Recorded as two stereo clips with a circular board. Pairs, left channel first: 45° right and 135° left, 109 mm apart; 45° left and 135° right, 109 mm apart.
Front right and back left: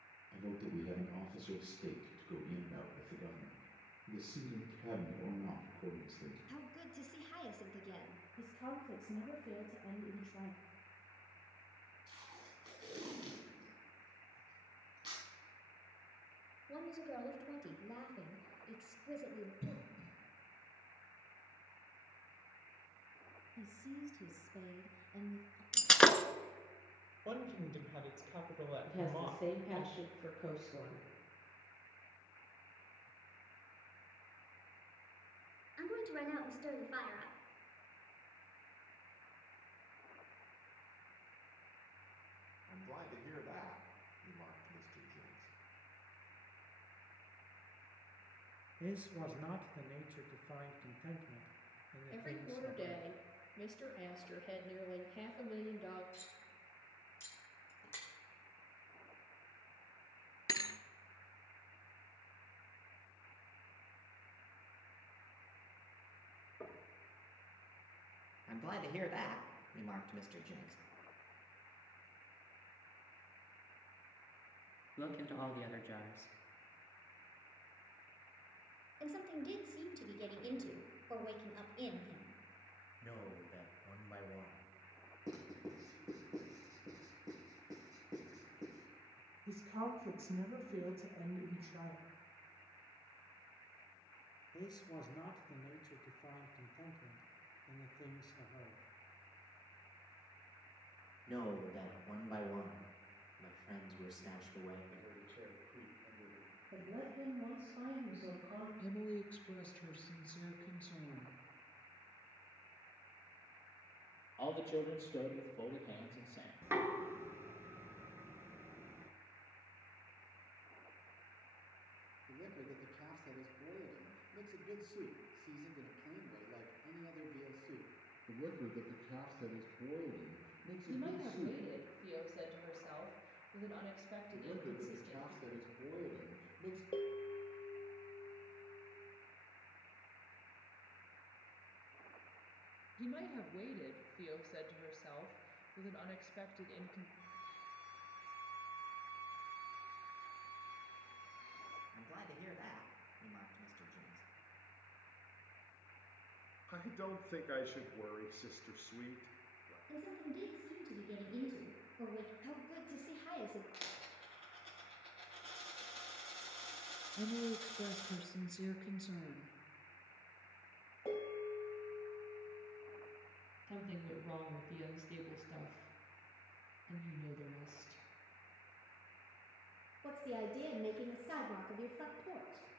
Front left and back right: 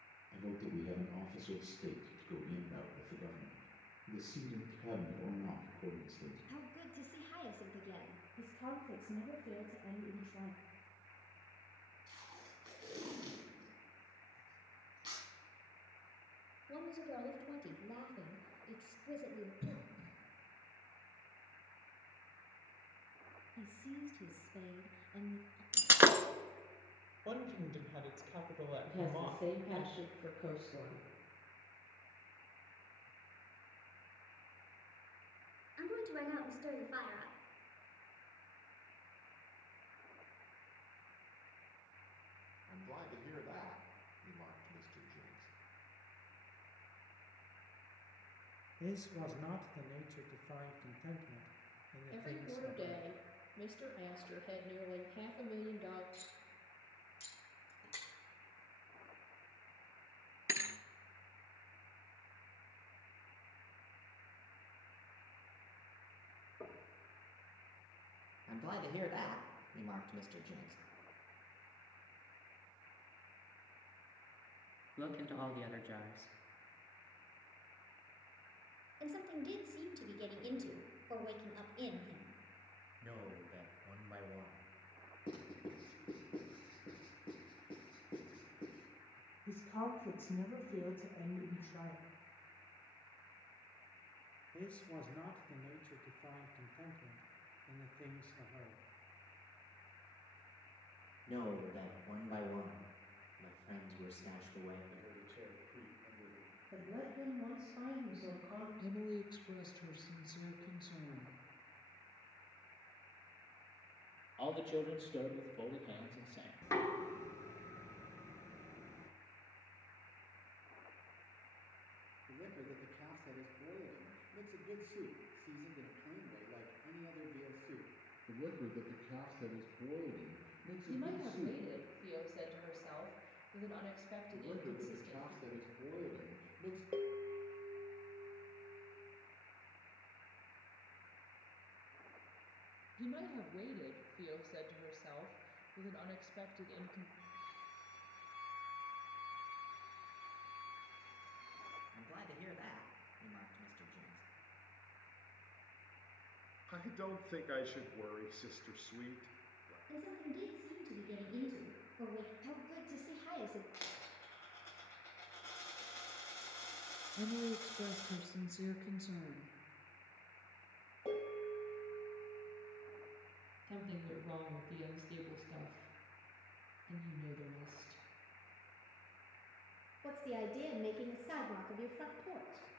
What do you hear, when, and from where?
0.3 s a man speaking: 100° left, 3.5 m
6.5 s a woman speaking: 30° left, 1.3 m
8.4 s a woman speaking: 40° left, 1.9 m
12.1 s tape being pulled: 170° left, 4.5 m
16.7 s a woman speaking: 50° left, 2 m
19.6 s a cough: straight behind, 2 m
23.6 s a woman speaking: 105° left, 1.6 m
25.7 s breaking glass: 115° right, 0.6 m
27.2 s a woman speaking: 175° left, 2 m
28.9 s a woman speaking: 50° left, 2 m
35.8 s a woman speaking: 170° right, 1.8 m
42.7 s a man speaking: 80° left, 3 m
48.8 s a man speaking: 70° left, 1.3 m
52.1 s a woman speaking: 40° left, 3 m
56.1 s cutlery clinking: 25° left, 3 m
60.5 s a thud: 80° right, 0.7 m
66.6 s knocking: 30° left, 1.4 m
68.5 s a man speaking: 55° left, 2.5 m
75.0 s a man speaking: 5° right, 1.5 m
79.0 s a woman speaking: straight behind, 2 m
83.0 s a man speaking: 80° right, 1.5 m
85.3 s writing: 80° left, 4.5 m
89.5 s a woman speaking: 115° left, 4 m
94.5 s a man speaking: 25° right, 1.5 m
101.3 s a man speaking: 50° left, 5.5 m
104.9 s a man speaking: 170° left, 3 m
106.7 s a woman speaking: 145° left, 4 m
108.8 s a woman speaking: 30° left, 1.9 m
114.4 s a man speaking: 20° left, 3.5 m
116.6 s knocking: 85° left, 0.9 m
122.3 s a man speaking: 160° left, 2 m
128.3 s a man speaking: 150° left, 1.6 m
130.9 s a woman speaking: 130° left, 4 m
134.3 s a man speaking: 150° left, 3 m
136.9 s a bell: 65° right, 1.0 m
143.0 s a woman speaking: 35° left, 1.5 m
147.2 s a violin: 20° left, 4.5 m
151.9 s a man speaking: 100° left, 2.0 m
156.7 s a man speaking: 15° right, 1.1 m
159.9 s a woman speaking: 175° left, 4 m
162.4 s a woman speaking: 25° left, 1.8 m
163.7 s a dropped coin: 110° left, 3.5 m
167.2 s a woman speaking: 35° left, 1.2 m
171.1 s a bell: 20° left, 5 m
173.7 s a woman speaking: 160° right, 1.8 m
180.0 s a woman speaking: 130° left, 2 m